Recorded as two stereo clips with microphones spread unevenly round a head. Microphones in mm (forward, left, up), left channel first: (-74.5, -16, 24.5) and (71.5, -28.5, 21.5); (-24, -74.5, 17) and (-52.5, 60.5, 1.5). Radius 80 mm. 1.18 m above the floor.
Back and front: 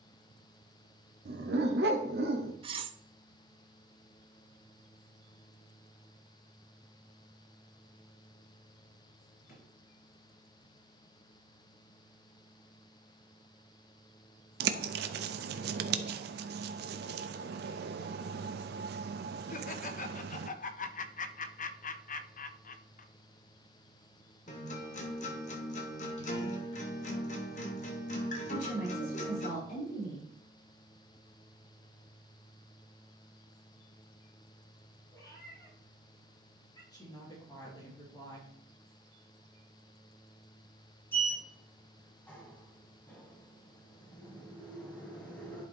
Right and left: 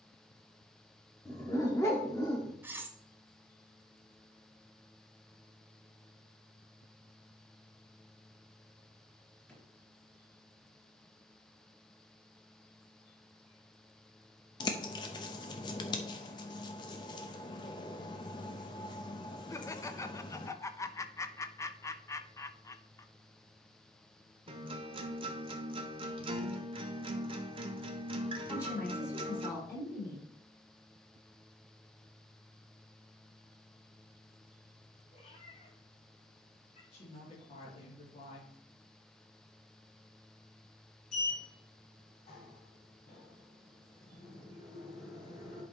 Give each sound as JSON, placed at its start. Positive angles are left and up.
{"t": 1.2, "sound": "a dog barking", "azimuth_deg": -10, "distance_m": 1.2}
{"t": 2.6, "sound": "cutlery clinking", "azimuth_deg": 25, "distance_m": 0.5}
{"t": 9.5, "sound": "a drawer", "azimuth_deg": -160, "distance_m": 4.5}
{"t": 14.6, "sound": "a bird", "azimuth_deg": -15, "distance_m": 0.6}
{"t": 19.5, "sound": "laughter", "azimuth_deg": -150, "distance_m": 0.9}
{"t": 24.5, "sound": "a guitar", "azimuth_deg": 145, "distance_m": 1.1}
{"t": 28.5, "sound": "a woman speaking", "azimuth_deg": -150, "distance_m": 3.5}
{"t": 35.1, "sound": "a cat meowing", "azimuth_deg": -120, "distance_m": 3.0}
{"t": 36.9, "sound": "a woman speaking", "azimuth_deg": -120, "distance_m": 2.5}
{"t": 41.1, "sound": "a sliding door", "azimuth_deg": -110, "distance_m": 3.5}